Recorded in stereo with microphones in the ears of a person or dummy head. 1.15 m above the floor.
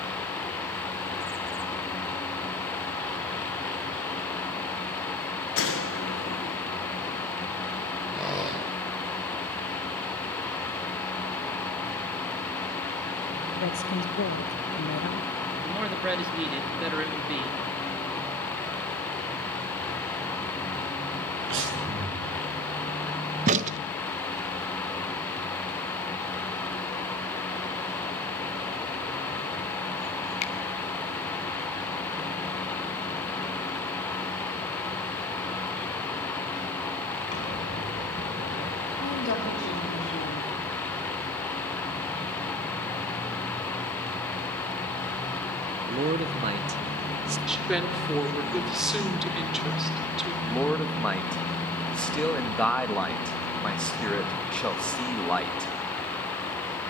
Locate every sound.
5.6 s a gunshot: 60° left (ahead or behind), 0.8 m
8.1 s a squeak: 5° right (ahead or behind), 3.5 m
13.6 s a woman speaking: 70° left (ahead or behind), 0.7 m
15.6 s a man speaking: 10° right (ahead or behind), 2 m
21.5 s breathing: 70° right (ahead or behind), 9.5 m
23.5 s a crack: 40° right (ahead or behind), 0.9 m
30.4 s a finger snap: 40° left (ahead or behind), 1.5 m
37.3 s a squeak: 35° left (ahead or behind), 6 m
39.0 s a woman speaking: 55° left (ahead or behind), 3 m
45.9 s a man speaking: 35° right (ahead or behind), 0.7 m
47.5 s a woman speaking: 5° right (ahead or behind), 3 m
50.4 s a man speaking: 5° left (ahead or behind), 1.3 m